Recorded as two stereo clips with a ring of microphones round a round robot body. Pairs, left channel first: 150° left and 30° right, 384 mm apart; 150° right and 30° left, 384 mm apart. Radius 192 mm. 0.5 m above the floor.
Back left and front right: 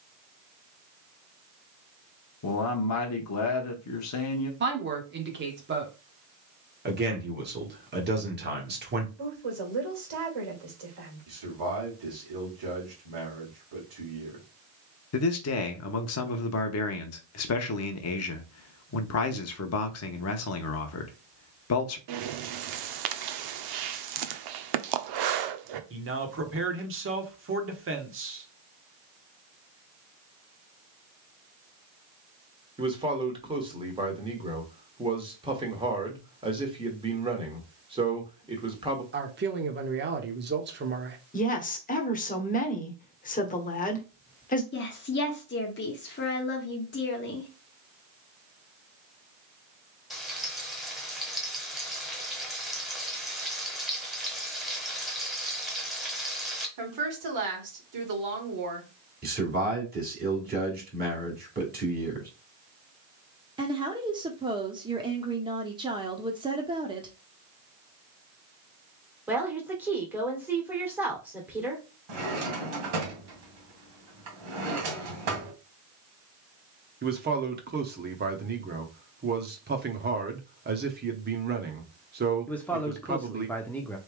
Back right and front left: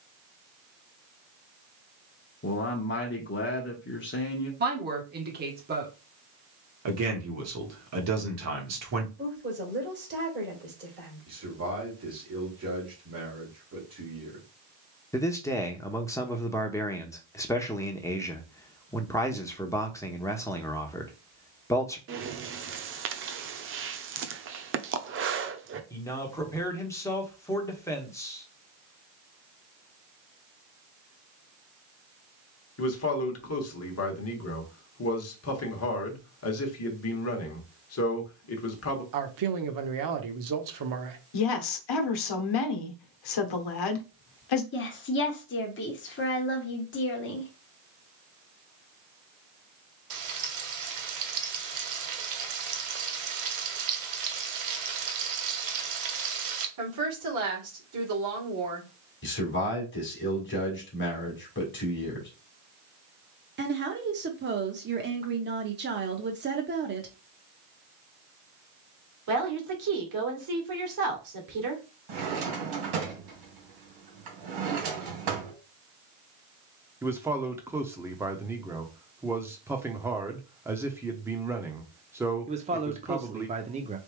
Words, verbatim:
Well, I'm mighty glad if you're saying you find work indicates both. Again he whistled, a dozen times, twenty. Booth was a little staggered at this defense. He survived this ill-judged marriage for two years. To this day, among some of the barbarians, especially in Asia, when prizes for boxing and wrestling are offered, belts... He now prepared himself for defense. He was followed closely by the Negro, who was puffing hard, as if he had been running, so it was probably... Our feeling of unreality results from our... Yes, ever so many, said the lad. As... Yes, yes, dear beast, for I love you dearly. From first to last, through the long war, he survived this ill-judged marriage but two years. And how do you suppose your angry, naughty child would set about it? Well, here's the key. Go and see for yourself, said Peter. He was followed closely by the Negro, who was puffing hard, as if he had been running, so... He was followed was closely probably... by the Negro.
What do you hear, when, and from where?
2.4 s a man speaking: 165° left, 0.8 m
4.6 s a woman speaking: 5° right, 1.2 m
6.8 s a man speaking: 20° left, 1.5 m
9.2 s a woman speaking: 30° right, 2 m
11.3 s a man speaking: 20° right, 2 m
15.1 s a man speaking: 130° left, 0.8 m
22.1 s breathing: 25° right, 0.6 m
25.9 s a man speaking: 70° right, 1.1 m
32.8 s a man speaking: 105° right, 1.3 m
39.1 s a man speaking: 25° left, 0.9 m
41.3 s a woman speaking: 140° right, 1.2 m
44.7 s a woman speaking: 175° right, 0.9 m
50.1 s frying: 60° left, 1.3 m
56.8 s a woman speaking: 5° right, 2 m
59.2 s a man speaking: 95° right, 2 m
63.6 s a woman speaking: 35° left, 1.0 m
69.3 s a woman speaking: 55° left, 1.7 m
72.1 s a drawer: 5° right, 2 m
77.0 s a man speaking: 45° right, 0.8 m
82.5 s a man speaking: 70° left, 0.7 m